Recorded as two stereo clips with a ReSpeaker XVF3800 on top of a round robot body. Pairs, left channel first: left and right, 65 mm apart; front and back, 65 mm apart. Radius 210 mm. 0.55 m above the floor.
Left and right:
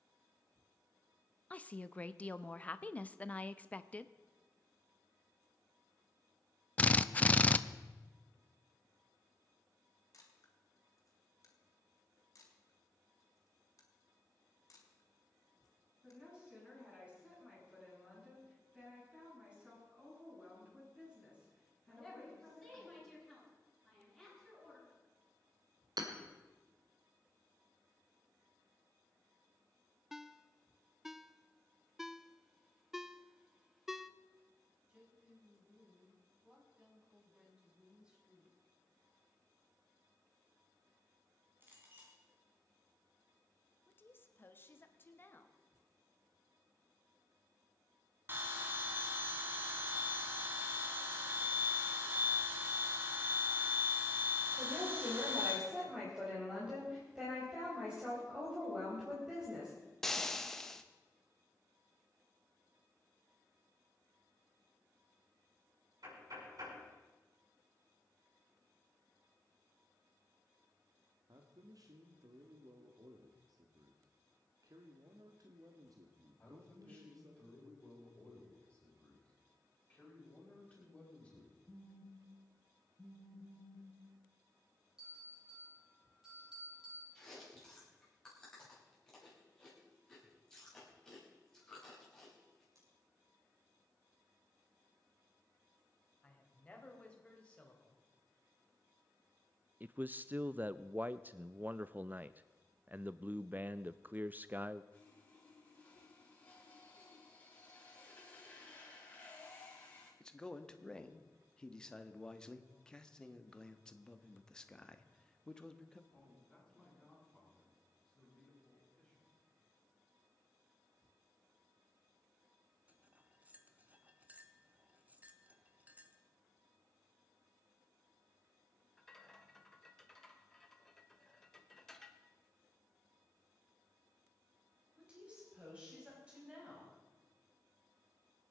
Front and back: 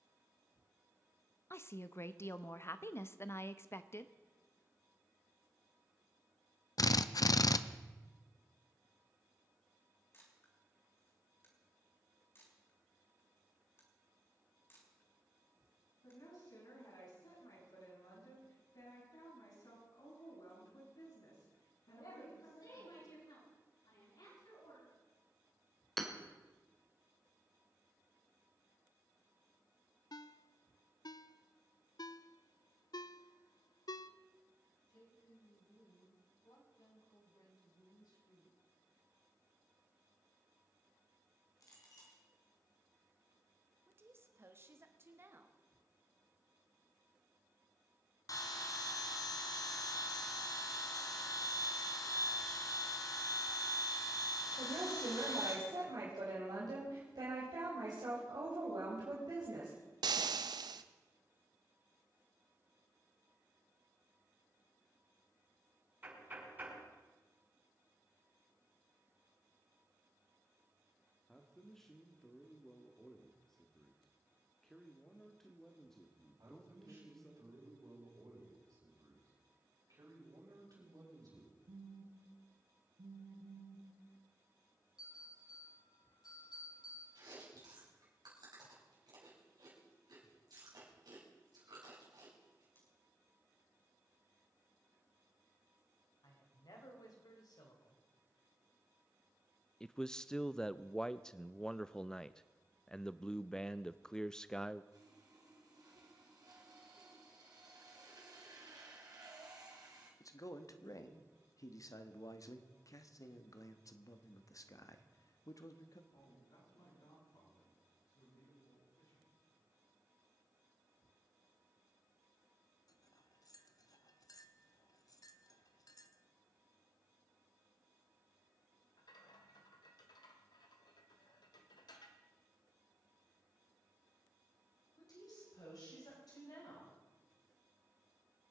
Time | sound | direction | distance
1.5 | a woman speaking | 30° left | 0.9 m
6.8 | a drill | 20° left | 0.6 m
10.1 | a camera shutter | 55° left | 3 m
16.0 | a woman speaking | 15° right | 8 m
21.9 | a woman speaking | straight ahead | 10 m
26.0 | hammering | 85° right | 2 m
30.1 | a ringtone | 5° right | 0.6 m
34.9 | a woman speaking | 10° right | 5 m
41.6 | a clink | 30° right | 3.5 m
43.9 | a woman speaking | 140° left | 1.6 m
48.3 | a bell | 30° right | 0.8 m
54.6 | a woman speaking | 165° right | 4 m
60.0 | frying | 175° left | 0.5 m
66.0 | knocking | 120° right | 6.5 m
71.3 | a man speaking | 85° right | 1.6 m
76.4 | a man speaking | 160° left | 6 m
81.7 | a phone buzzing | 170° right | 4.5 m
85.0 | a bell | 5° right | 8 m
87.2 | chewing | 170° left | 5 m
92.8 | scissors | 55° right | 8 m
96.2 | a man speaking | 20° left | 3.5 m
99.8 | a man speaking | 70° right | 0.6 m
104.9 | sawing | 155° left | 3 m
110.2 | a man speaking | 15° left | 1.4 m
116.1 | a man speaking | 5° left | 8 m
122.9 | cutlery clinking | 25° right | 1.1 m
129.0 | a rattle | 5° left | 1.2 m
134.9 | a woman speaking | 15° right | 5 m